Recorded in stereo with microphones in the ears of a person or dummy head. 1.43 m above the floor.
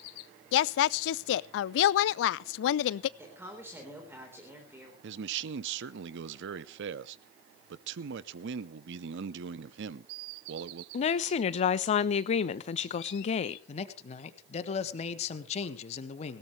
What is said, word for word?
Yes, that's just it. A real one at last. One that invict... Congress had no power to interfere. His machine certainly goes very fast, but too much wind will be the undoing of him, while it will... No sooner did I sign the agreement than she got engaged. The next night, Daedalus made some changes in the wing.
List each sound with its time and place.
0.5 s a woman speaking: 75° left (ahead or behind), 0.5 m
3.2 s a man speaking: 15° right (ahead or behind), 4 m
5.0 s a man speaking: 70° right (ahead or behind), 0.7 m
10.9 s a woman speaking: 35° left (ahead or behind), 0.7 m
13.7 s a man speaking: 40° left (ahead or behind), 1.6 m